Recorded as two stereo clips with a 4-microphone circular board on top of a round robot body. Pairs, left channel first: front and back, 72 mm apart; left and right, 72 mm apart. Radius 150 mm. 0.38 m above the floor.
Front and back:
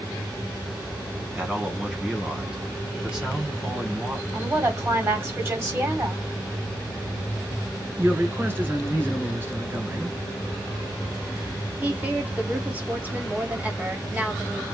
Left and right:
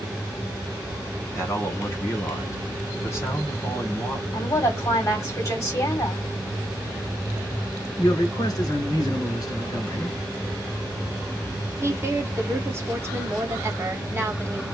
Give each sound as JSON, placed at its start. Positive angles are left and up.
{"t": 1.4, "sound": "a man speaking", "azimuth_deg": 105, "distance_m": 1.7}
{"t": 4.3, "sound": "a woman speaking", "azimuth_deg": 130, "distance_m": 2.0}
{"t": 8.0, "sound": "a man speaking", "azimuth_deg": 125, "distance_m": 1.9}
{"t": 11.8, "sound": "a woman speaking", "azimuth_deg": -125, "distance_m": 1.6}